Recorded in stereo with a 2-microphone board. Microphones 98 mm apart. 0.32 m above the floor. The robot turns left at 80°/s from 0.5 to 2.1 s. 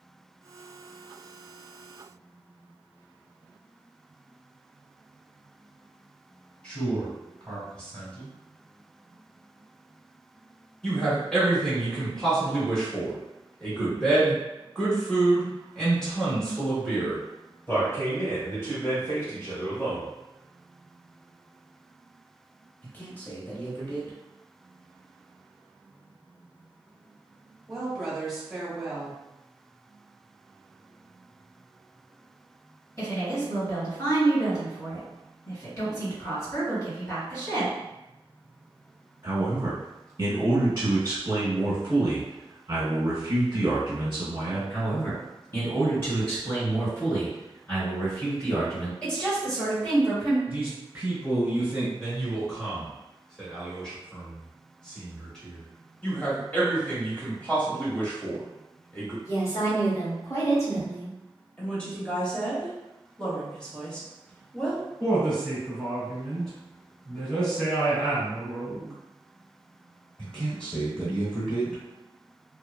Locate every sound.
6.6 s a man speaking: 10° left (ahead or behind), 1.4 m
10.8 s a man speaking: 5° left (ahead or behind), 1.0 m
17.7 s a man speaking: 25° left (ahead or behind), 1.5 m
22.8 s a man speaking: 20° left (ahead or behind), 1.0 m
27.7 s a woman speaking: 5° right (ahead or behind), 1.2 m
33.0 s a woman speaking: 35° left (ahead or behind), 1.9 m
39.2 s a man speaking: 35° right (ahead or behind), 1.0 m
44.7 s a man speaking: 25° left (ahead or behind), 2.0 m
49.0 s a woman speaking: 10° left (ahead or behind), 1.1 m
50.5 s a man speaking: 20° right (ahead or behind), 1.8 m
52.0 s a man speaking: 5° left (ahead or behind), 1.2 m
56.0 s a man speaking: 15° left (ahead or behind), 1.1 m
59.2 s a woman speaking: 35° left (ahead or behind), 1.3 m
61.6 s a woman speaking: 10° left (ahead or behind), 0.9 m
65.0 s a woman speaking: 5° left (ahead or behind), 1.6 m
70.2 s a man speaking: 15° left (ahead or behind), 1.1 m